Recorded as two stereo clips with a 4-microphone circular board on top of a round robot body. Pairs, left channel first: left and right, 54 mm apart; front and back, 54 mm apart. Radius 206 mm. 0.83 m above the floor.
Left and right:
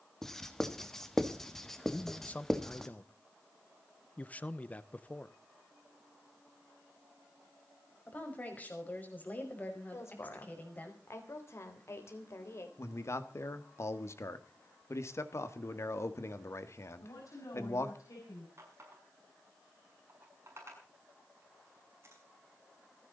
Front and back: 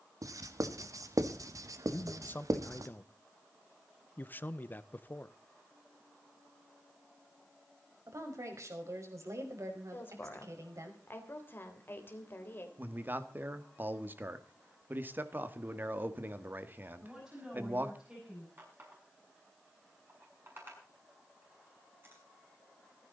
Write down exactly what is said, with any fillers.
You know something I don't. You've shown me that before. Upon Frank's shoulders was laid the burden of Hillsborough. Extricating them. April tenth, eighteen thirty-eight. When we got there, all was dark, but he stepped off into a narrow opening on the right hand and walked.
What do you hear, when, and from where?
0.2 s writing: 175° left, 1.6 m
1.9 s a man speaking: 40° left, 1.2 m
8.1 s a woman speaking: 150° left, 5 m
9.9 s a woman speaking: 50° left, 3.5 m
12.8 s a man speaking: 125° left, 1.7 m
17.0 s a woman speaking: 95° left, 6.5 m
18.6 s a running tap: 130° right, 6.5 m